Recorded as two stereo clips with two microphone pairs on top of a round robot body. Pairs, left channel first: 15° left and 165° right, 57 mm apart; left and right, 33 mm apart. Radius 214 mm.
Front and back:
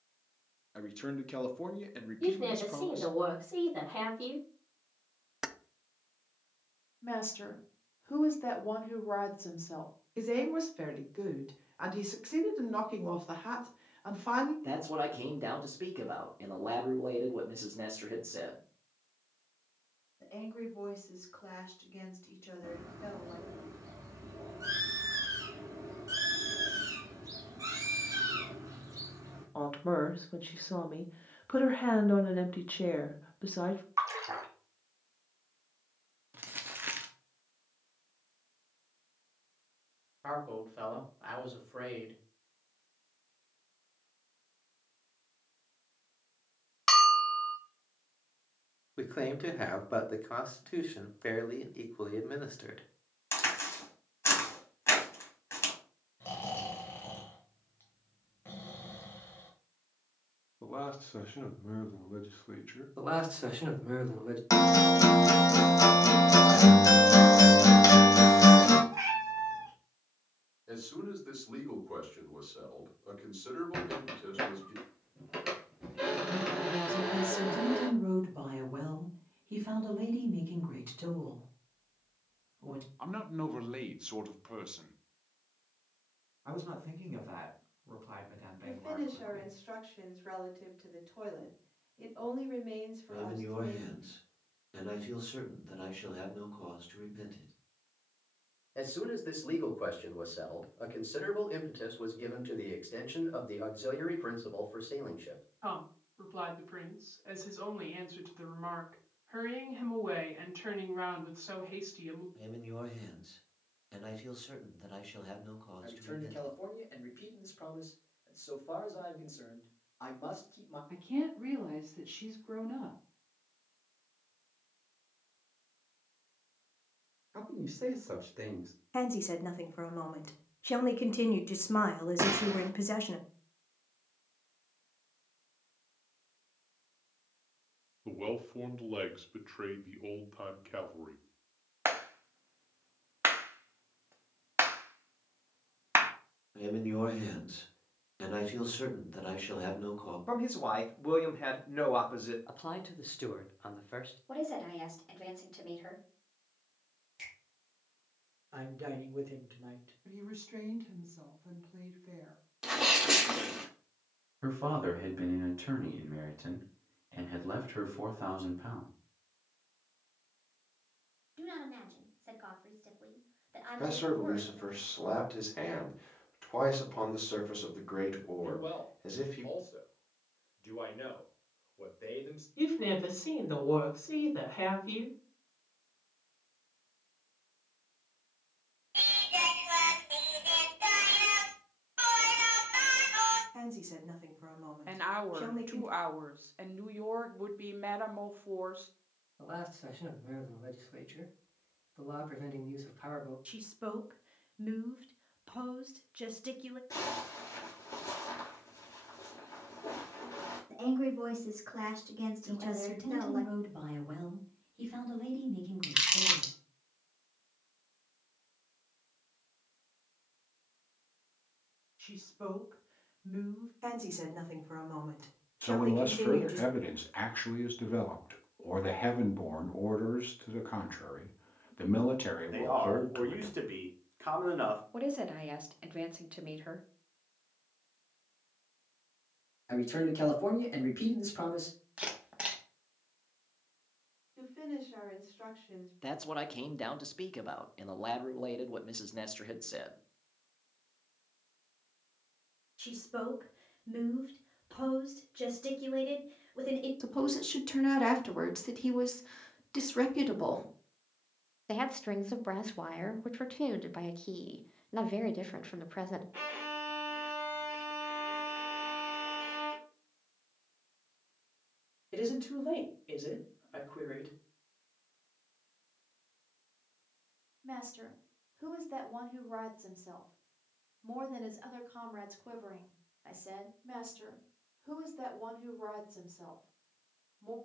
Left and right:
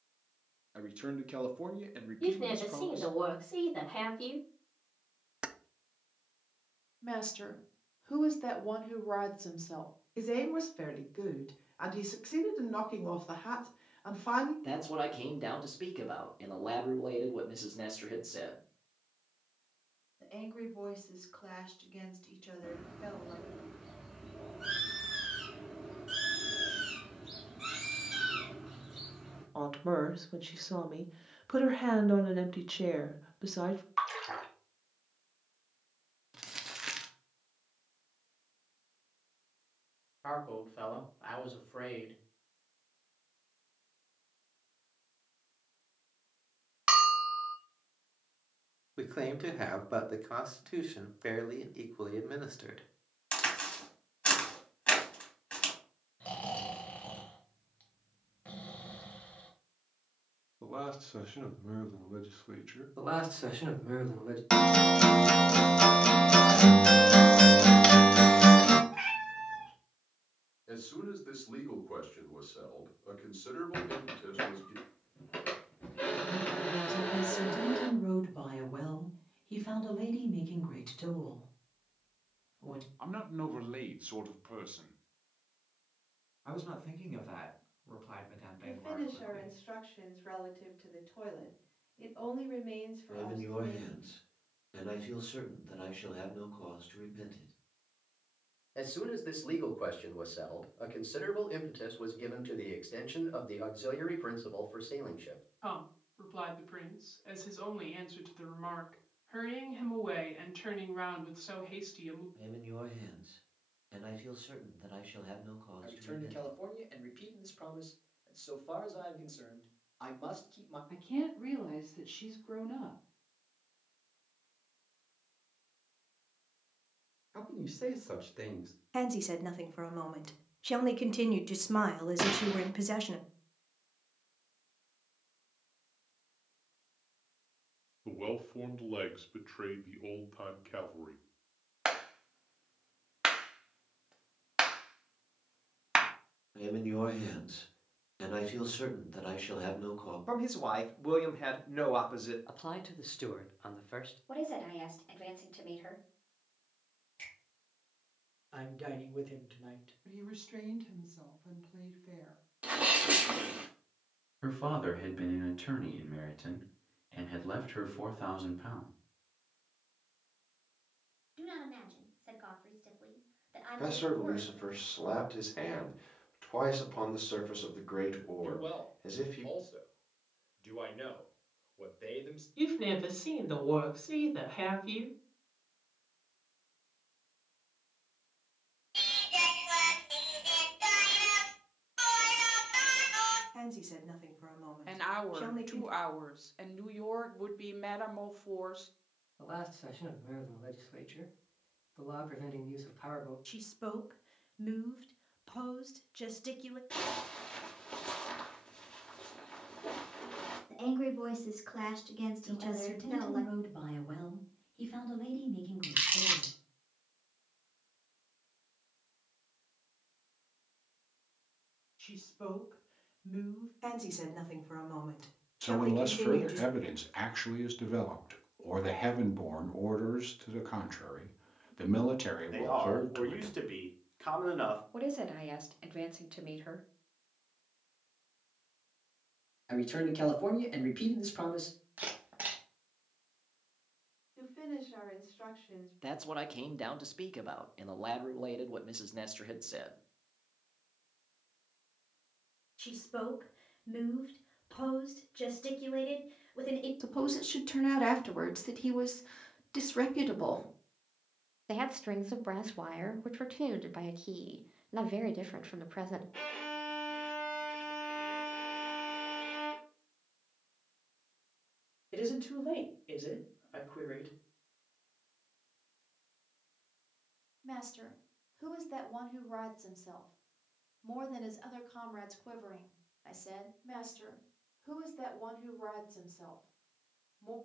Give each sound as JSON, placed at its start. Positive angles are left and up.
{"t": 0.8, "sound": "a man speaking", "azimuth_deg": -60, "distance_m": 1.0}
{"t": 2.2, "sound": "a woman speaking", "azimuth_deg": 135, "distance_m": 2.5}
{"t": 5.4, "sound": "keys jangling", "azimuth_deg": -95, "distance_m": 0.6}
{"t": 7.0, "sound": "a woman speaking", "azimuth_deg": 45, "distance_m": 1.3}
{"t": 10.2, "sound": "a woman speaking", "azimuth_deg": 125, "distance_m": 1.9}
{"t": 14.6, "sound": "a man speaking", "azimuth_deg": -175, "distance_m": 1.1}
{"t": 20.2, "sound": "a woman speaking", "azimuth_deg": 50, "distance_m": 2.0}
{"t": 22.6, "sound": "a bird", "azimuth_deg": 180, "distance_m": 0.9}
{"t": 29.6, "sound": "a woman speaking", "azimuth_deg": -10, "distance_m": 1.1}
{"t": 34.0, "sound": "a splash", "azimuth_deg": 175, "distance_m": 0.9}
{"t": 36.3, "sound": "crumpling", "azimuth_deg": -170, "distance_m": 0.9}
{"t": 40.2, "sound": "a man speaking", "azimuth_deg": 120, "distance_m": 2.5}
{"t": 46.9, "sound": "a bell", "azimuth_deg": -65, "distance_m": 1.2}
{"t": 49.0, "sound": "a man speaking", "azimuth_deg": -40, "distance_m": 1.3}
{"t": 53.3, "sound": "a crack", "azimuth_deg": 50, "distance_m": 2.0}
{"t": 56.2, "sound": "snoring", "azimuth_deg": 60, "distance_m": 1.2}
{"t": 60.6, "sound": "a man speaking", "azimuth_deg": -30, "distance_m": 1.0}
{"t": 63.0, "sound": "a man speaking", "azimuth_deg": -110, "distance_m": 1.8}
{"t": 64.5, "sound": "a guitar", "azimuth_deg": 25, "distance_m": 0.7}
{"t": 68.9, "sound": "a cat meowing", "azimuth_deg": -170, "distance_m": 1.0}
{"t": 70.7, "sound": "a man speaking", "azimuth_deg": 125, "distance_m": 3.5}
{"t": 73.7, "sound": "a squeak", "azimuth_deg": 115, "distance_m": 0.9}
{"t": 76.9, "sound": "a woman speaking", "azimuth_deg": 145, "distance_m": 2.5}
{"t": 83.0, "sound": "a man speaking", "azimuth_deg": -100, "distance_m": 1.0}
{"t": 86.5, "sound": "a man speaking", "azimuth_deg": 180, "distance_m": 2.5}
{"t": 88.6, "sound": "a woman speaking", "azimuth_deg": 115, "distance_m": 3.0}
{"t": 93.1, "sound": "a man speaking", "azimuth_deg": 105, "distance_m": 1.9}
{"t": 98.8, "sound": "a man speaking", "azimuth_deg": 70, "distance_m": 1.9}
{"t": 105.6, "sound": "a woman speaking", "azimuth_deg": 155, "distance_m": 3.0}
{"t": 112.3, "sound": "a man speaking", "azimuth_deg": -70, "distance_m": 1.7}
{"t": 115.8, "sound": "a man speaking", "azimuth_deg": 15, "distance_m": 2.0}
{"t": 120.9, "sound": "a woman speaking", "azimuth_deg": 130, "distance_m": 2.5}
{"t": 127.3, "sound": "a man speaking", "azimuth_deg": -175, "distance_m": 2.0}
{"t": 128.9, "sound": "a woman speaking", "azimuth_deg": -5, "distance_m": 1.0}
{"t": 132.2, "sound": "a gunshot", "azimuth_deg": 175, "distance_m": 0.6}
{"t": 138.1, "sound": "a man speaking", "azimuth_deg": 130, "distance_m": 1.2}
{"t": 141.8, "sound": "a clap", "azimuth_deg": -150, "distance_m": 1.0}
{"t": 146.6, "sound": "a man speaking", "azimuth_deg": 75, "distance_m": 1.7}
{"t": 150.3, "sound": "a man speaking", "azimuth_deg": 45, "distance_m": 1.1}
{"t": 152.5, "sound": "a man speaking", "azimuth_deg": 65, "distance_m": 1.1}
{"t": 154.3, "sound": "a woman speaking", "azimuth_deg": 105, "distance_m": 2.0}
{"t": 157.2, "sound": "a finger snap", "azimuth_deg": 115, "distance_m": 2.5}
{"t": 158.5, "sound": "a man speaking", "azimuth_deg": -175, "distance_m": 1.9}
{"t": 160.1, "sound": "a woman speaking", "azimuth_deg": -150, "distance_m": 1.9}
{"t": 162.6, "sound": "a sneeze", "azimuth_deg": -90, "distance_m": 1.8}
{"t": 164.4, "sound": "a man speaking", "azimuth_deg": -175, "distance_m": 2.5}
{"t": 171.4, "sound": "a woman speaking", "azimuth_deg": -130, "distance_m": 1.8}
{"t": 173.8, "sound": "a man speaking", "azimuth_deg": 90, "distance_m": 1.8}
{"t": 178.4, "sound": "a man speaking", "azimuth_deg": 20, "distance_m": 1.9}
{"t": 182.6, "sound": "a woman speaking", "azimuth_deg": 20, "distance_m": 2.5}
{"t": 188.9, "sound": "singing", "azimuth_deg": 170, "distance_m": 1.4}
{"t": 193.5, "sound": "a woman speaking", "azimuth_deg": -160, "distance_m": 2.0}
{"t": 194.9, "sound": "a woman speaking", "azimuth_deg": 180, "distance_m": 1.0}
{"t": 199.4, "sound": "a man speaking", "azimuth_deg": 140, "distance_m": 3.0}
{"t": 203.4, "sound": "a woman speaking", "azimuth_deg": 150, "distance_m": 1.1}
{"t": 206.9, "sound": "a zipper", "azimuth_deg": 35, "distance_m": 1.6}
{"t": 210.7, "sound": "a woman speaking", "azimuth_deg": 170, "distance_m": 1.8}
{"t": 212.4, "sound": "a woman speaking", "azimuth_deg": 125, "distance_m": 3.5}
{"t": 215.8, "sound": "crumpling", "azimuth_deg": -90, "distance_m": 0.8}
{"t": 222.0, "sound": "a woman speaking", "azimuth_deg": 135, "distance_m": 3.0}
{"t": 223.8, "sound": "a woman speaking", "azimuth_deg": 180, "distance_m": 2.5}
{"t": 225.6, "sound": "a man speaking", "azimuth_deg": 10, "distance_m": 1.2}
{"t": 232.5, "sound": "a man speaking", "azimuth_deg": -160, "distance_m": 1.7}
{"t": 234.9, "sound": "a woman speaking", "azimuth_deg": -115, "distance_m": 1.2}
{"t": 239.7, "sound": "a man speaking", "azimuth_deg": 40, "distance_m": 2.0}
{"t": 242.0, "sound": "a camera shutter", "azimuth_deg": -95, "distance_m": 0.9}
{"t": 244.4, "sound": "a woman speaking", "azimuth_deg": 135, "distance_m": 3.0}
{"t": 246.0, "sound": "a man speaking", "azimuth_deg": -55, "distance_m": 0.8}
{"t": 252.8, "sound": "a woman speaking", "azimuth_deg": 130, "distance_m": 3.0}
{"t": 257.0, "sound": "a woman speaking", "azimuth_deg": 90, "distance_m": 1.4}
{"t": 261.7, "sound": "a woman speaking", "azimuth_deg": -50, "distance_m": 0.9}
{"t": 266.3, "sound": "a violin", "azimuth_deg": 145, "distance_m": 3.0}
{"t": 272.1, "sound": "a woman speaking", "azimuth_deg": 95, "distance_m": 2.0}
{"t": 277.6, "sound": "a woman speaking", "azimuth_deg": 160, "distance_m": 1.6}
{"t": 283.8, "sound": "a woman speaking", "azimuth_deg": 130, "distance_m": 2.5}